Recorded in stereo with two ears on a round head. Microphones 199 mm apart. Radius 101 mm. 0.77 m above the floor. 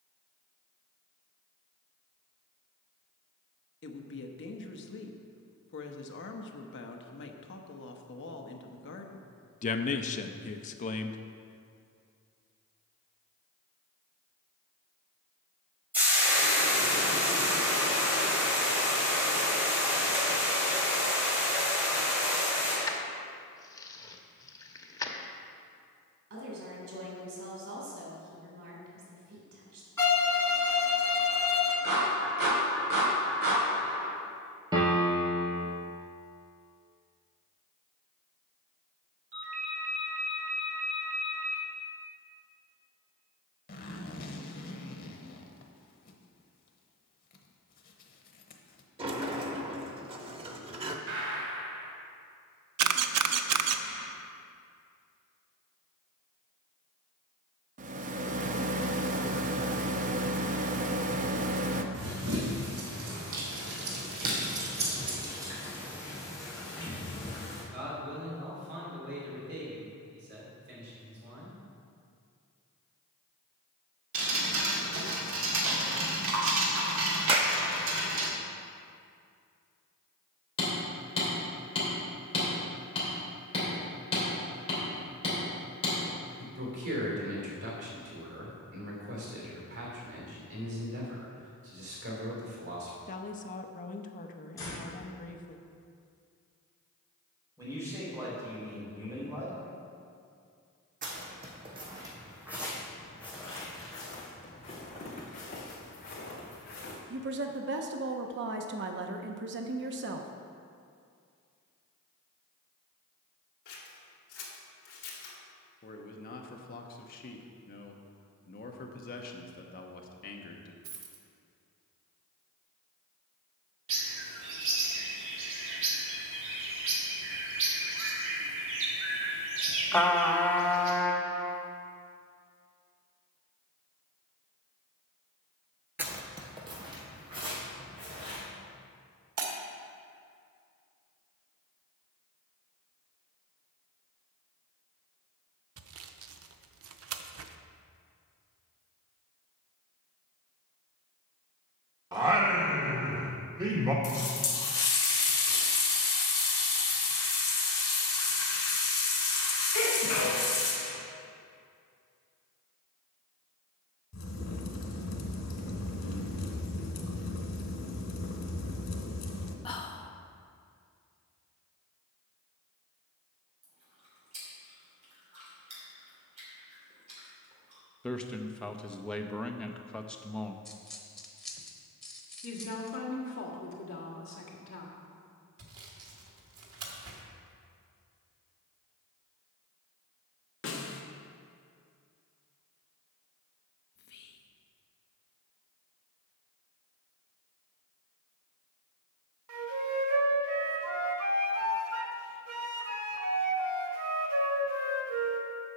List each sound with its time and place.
3.8 s a woman speaking: 55° left (ahead or behind), 0.9 m
9.6 s a man speaking: 35° left (ahead or behind), 0.5 m
15.9 s frying: 5° right (ahead or behind), 2 m
22.9 s keys jangling: 15° left (ahead or behind), 0.8 m
26.3 s a woman speaking: 60° right (ahead or behind), 3.5 m
30.0 s a violin: 10° left (ahead or behind), 1.8 m
31.8 s a clap: 45° right (ahead or behind), 4 m
34.7 s a piano: 20° right (ahead or behind), 2.5 m
39.3 s a ringtone: 35° right (ahead or behind), 3.5 m
43.7 s a zipper: 40° left (ahead or behind), 0.9 m
49.0 s a sliding door: 25° right (ahead or behind), 0.8 m
51.1 s a gunshot: 80° right, 1.8 m
52.8 s a camera shutter: 80° right, 0.5 m
57.8 s a rattle: 35° right (ahead or behind), 0.5 m
61.9 s running footsteps: 75° right (ahead or behind), 2.5 m; by 67.6 s 15° left (ahead or behind), 3 m
67.7 s a man speaking: 45° right (ahead or behind), 3 m
74.1 s dripping: 60° right (ahead or behind), 1.6 m
77.3 s a clap: 25° right (ahead or behind), 1.2 m
80.6 s hammering: 25° left (ahead or behind), 3 m
86.4 s a man speaking: 70° right (ahead or behind), 3.5 m
93.1 s a woman speaking: 35° left (ahead or behind), 0.7 m
94.6 s a door slam: 15° left (ahead or behind), 3 m
97.6 s a man speaking: 15° right (ahead or behind), 4 m
101.0 s footsteps: 35° right (ahead or behind), 1.9 m; by 106.9 s 40° left (ahead or behind), 3.5 m
107.1 s a woman speaking: 55° right (ahead or behind), 0.6 m
113.7 s scissors: 65° left (ahead or behind), 2.5 m
115.8 s a man speaking: 40° left (ahead or behind), 0.8 m
120.8 s a dropped coin: 50° right (ahead or behind), 1.4 m
123.9 s a bird: 60° right (ahead or behind), 1.4 m
129.9 s a trumpet: 5° left (ahead or behind), 0.9 m
136.0 s footsteps: 10° right (ahead or behind), 0.8 m; by 138.4 s 25° right (ahead or behind), 4.5 m
139.4 s breaking glass: 80° right, 1.3 m
145.8 s sawing: 65° right (ahead or behind), 0.6 m
152.1 s singing: 20° right (ahead or behind), 1.3 m
154.0 s a running tap: 15° left (ahead or behind), 1.6 m
159.7 s a sneeze: 65° left (ahead or behind), 2 m
164.1 s a crack: 65° left (ahead or behind), 1.5 m
169.7 s whispering: 25° left (ahead or behind), 0.6 m
173.6 s chewing: 30° right (ahead or behind), 3 m
178.0 s a man speaking: 5° left (ahead or behind), 0.5 m
180.7 s a dropped coin: 5° left (ahead or behind), 0.8 m
182.4 s a woman speaking: 65° left (ahead or behind), 1.6 m
185.6 s sawing: 75° right (ahead or behind), 1.5 m
190.6 s a snare drum: 60° left (ahead or behind), 1.2 m
193.9 s whispering: 50° left (ahead or behind), 0.7 m
199.5 s a flute: 70° right (ahead or behind), 1.2 m